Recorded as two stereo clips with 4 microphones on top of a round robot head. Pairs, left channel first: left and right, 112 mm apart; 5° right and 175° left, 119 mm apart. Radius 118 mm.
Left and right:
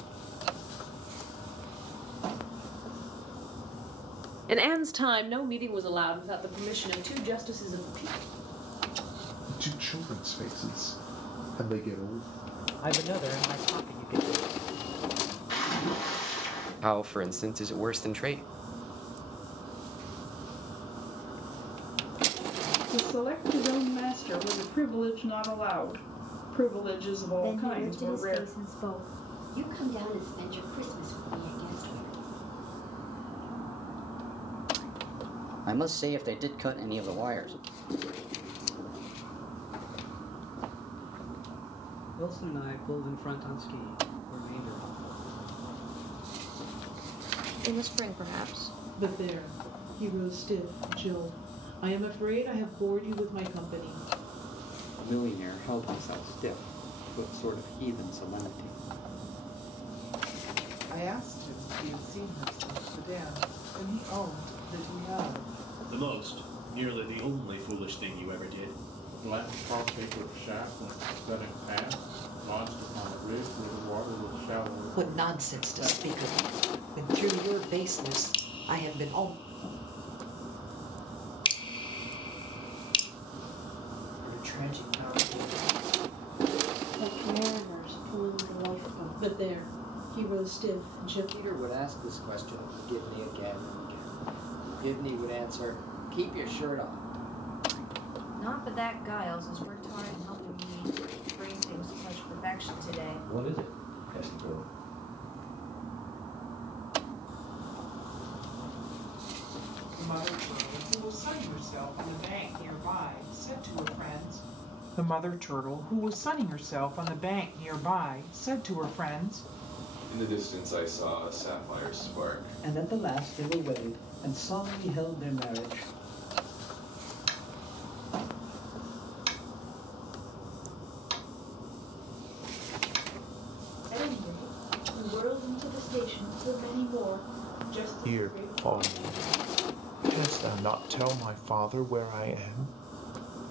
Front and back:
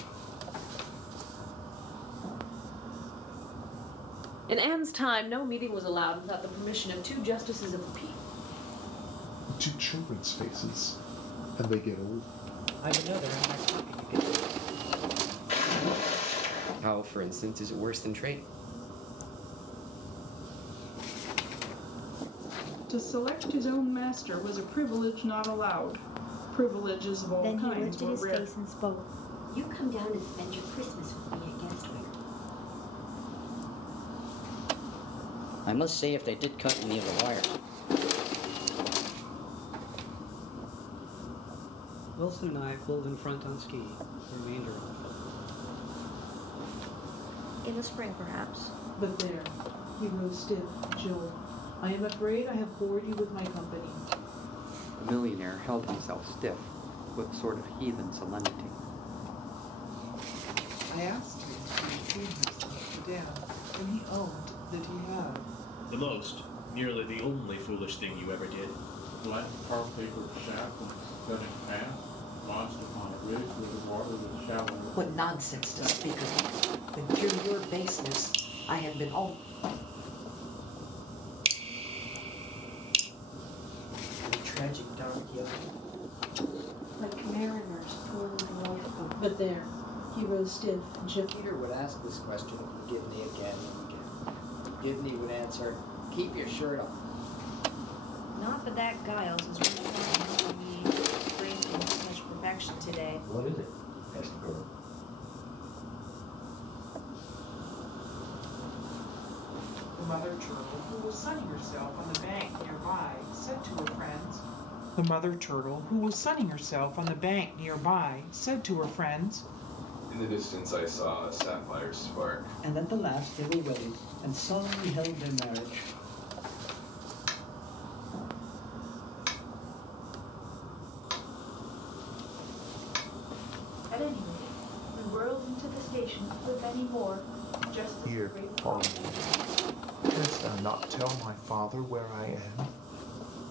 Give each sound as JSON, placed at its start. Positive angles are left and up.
{"t": 4.5, "sound": "a woman speaking", "azimuth_deg": -175, "distance_m": 0.6}
{"t": 9.5, "sound": "a man speaking", "azimuth_deg": -10, "distance_m": 0.7}
{"t": 12.8, "sound": "a man speaking", "azimuth_deg": 160, "distance_m": 0.5}
{"t": 15.5, "sound": "a splash", "azimuth_deg": 25, "distance_m": 1.5}
{"t": 16.8, "sound": "a man speaking", "azimuth_deg": -175, "distance_m": 0.5}
{"t": 22.9, "sound": "a woman speaking", "azimuth_deg": 45, "distance_m": 1.9}
{"t": 27.4, "sound": "a woman speaking", "azimuth_deg": 20, "distance_m": 0.9}
{"t": 29.5, "sound": "a woman speaking", "azimuth_deg": -35, "distance_m": 3.0}
{"t": 35.7, "sound": "a man speaking", "azimuth_deg": -35, "distance_m": 0.6}
{"t": 42.2, "sound": "a man speaking", "azimuth_deg": 30, "distance_m": 0.6}
{"t": 47.6, "sound": "a woman speaking", "azimuth_deg": -125, "distance_m": 0.7}
{"t": 49.0, "sound": "a woman speaking", "azimuth_deg": -80, "distance_m": 1.1}
{"t": 55.0, "sound": "a man speaking", "azimuth_deg": 95, "distance_m": 0.8}
{"t": 60.9, "sound": "a woman speaking", "azimuth_deg": -20, "distance_m": 1.7}
{"t": 65.9, "sound": "a man speaking", "azimuth_deg": -40, "distance_m": 1.2}
{"t": 69.1, "sound": "a man speaking", "azimuth_deg": -60, "distance_m": 1.2}
{"t": 75.0, "sound": "a woman speaking", "azimuth_deg": -80, "distance_m": 1.1}
{"t": 78.3, "sound": "dripping", "azimuth_deg": 135, "distance_m": 0.7}
{"t": 84.2, "sound": "a man speaking", "azimuth_deg": -65, "distance_m": 4.0}
{"t": 87.0, "sound": "a woman speaking", "azimuth_deg": -90, "distance_m": 3.5}
{"t": 89.2, "sound": "a woman speaking", "azimuth_deg": -55, "distance_m": 3.0}
{"t": 91.3, "sound": "a man speaking", "azimuth_deg": -55, "distance_m": 1.5}
{"t": 98.3, "sound": "a woman speaking", "azimuth_deg": 15, "distance_m": 1.2}
{"t": 103.3, "sound": "a man speaking", "azimuth_deg": -85, "distance_m": 2.0}
{"t": 110.0, "sound": "a woman speaking", "azimuth_deg": -80, "distance_m": 4.0}
{"t": 115.0, "sound": "a woman speaking", "azimuth_deg": 5, "distance_m": 0.8}
{"t": 120.1, "sound": "a man speaking", "azimuth_deg": -70, "distance_m": 4.5}
{"t": 122.6, "sound": "a man speaking", "azimuth_deg": 25, "distance_m": 1.6}
{"t": 127.3, "sound": "tapping", "azimuth_deg": -110, "distance_m": 1.4}
{"t": 133.9, "sound": "a woman speaking", "azimuth_deg": -75, "distance_m": 4.5}
{"t": 138.1, "sound": "a man speaking", "azimuth_deg": -125, "distance_m": 0.6}